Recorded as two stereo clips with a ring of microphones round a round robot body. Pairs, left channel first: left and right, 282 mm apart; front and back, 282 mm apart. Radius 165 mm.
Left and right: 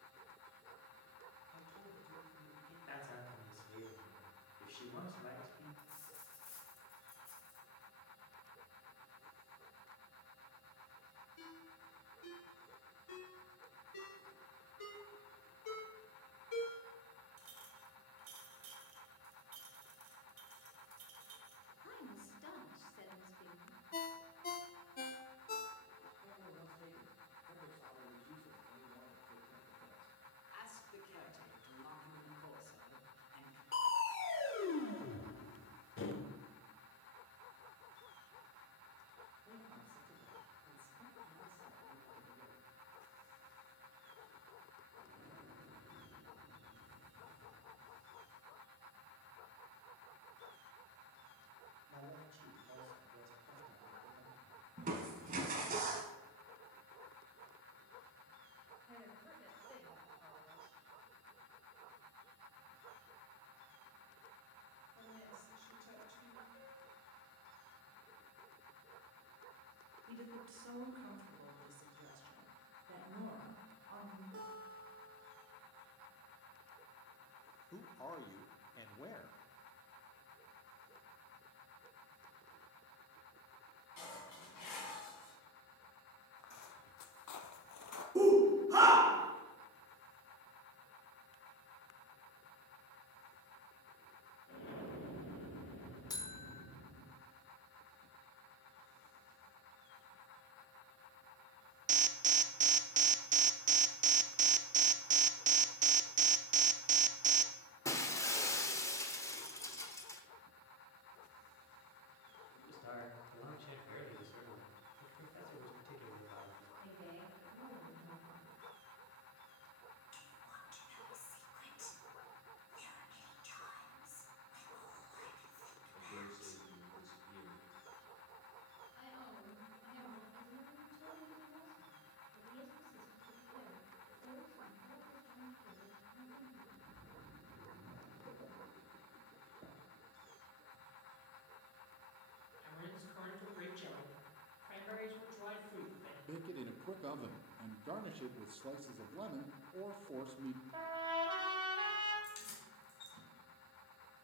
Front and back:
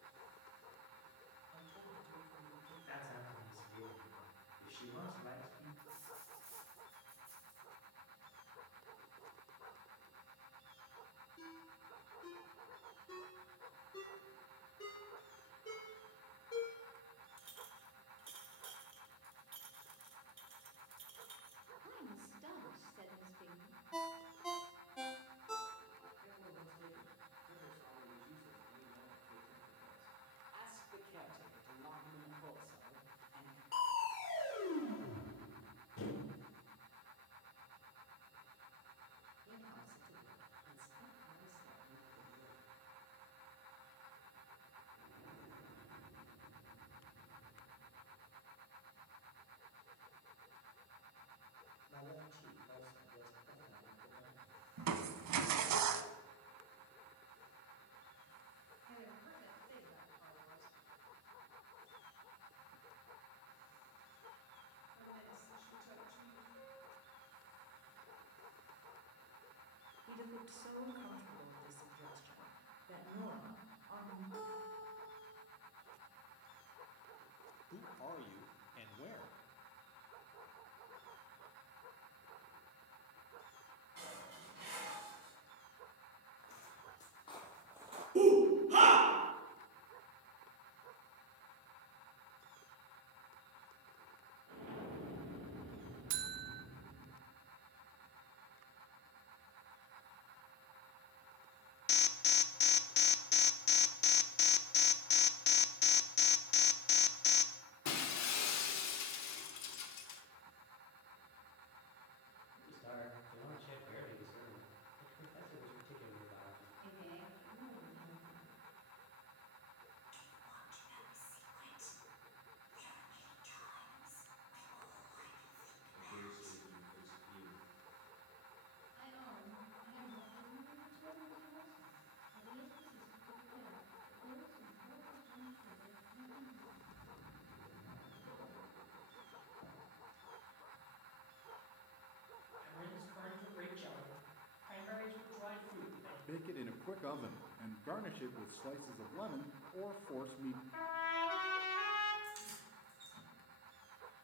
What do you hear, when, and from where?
1.5 s a woman speaking: 110° right, 2.5 m
2.9 s a man speaking: 55° left, 4 m
5.8 s a dropped coin: 115° left, 4 m
11.4 s a ringtone: 80° left, 3.5 m
17.4 s a clink: 135° right, 1.3 m
21.8 s a woman speaking: 120° left, 1.3 m
23.9 s a ringtone: 95° left, 0.7 m
26.2 s a man speaking: 160° left, 1.6 m
30.5 s a man speaking: 110° left, 1.5 m
33.7 s crushing: 45° left, 0.8 m
39.5 s a man speaking: 170° right, 2.0 m
44.9 s an explosion: 120° right, 3.5 m
51.9 s a man speaking: 50° right, 2 m
54.8 s crushing: 155° right, 0.8 m
58.9 s a woman speaking: 175° right, 2.5 m
65.0 s a woman speaking: 100° left, 4 m
66.5 s a piano: 90° right, 3 m
70.1 s a woman speaking: 135° right, 1.7 m
74.3 s a guitar: 130° right, 1.6 m
77.7 s a man speaking: 30° left, 0.7 m
84.0 s dishes clattering: 120° left, 3 m
86.4 s footsteps: 60° left, 1.4 m; by 88.0 s 125° left, 0.6 m
88.2 s a shout: 155° right, 0.7 m
94.5 s an explosion: 140° left, 3 m
96.1 s a buzzer: 165° left, 0.8 m
101.9 s an alarm: 35° right, 0.6 m
107.8 s breaking glass: 10° left, 1.1 m
112.6 s a man speaking: 70° left, 2.5 m
116.8 s a woman speaking: 155° right, 4.5 m
120.1 s whispering: 70° left, 3.5 m
125.9 s a man speaking: 40° left, 2.5 m
128.9 s a woman speaking: 135° left, 3.5 m
130.3 s a woman speaking: 130° left, 4 m
136.7 s a splash: 30° right, 1.7 m
142.6 s a man speaking: 85° left, 3.5 m
146.3 s a man speaking: 70° right, 0.8 m
150.7 s a trumpet: 20° right, 2 m
152.2 s keys jangling: 120° left, 2 m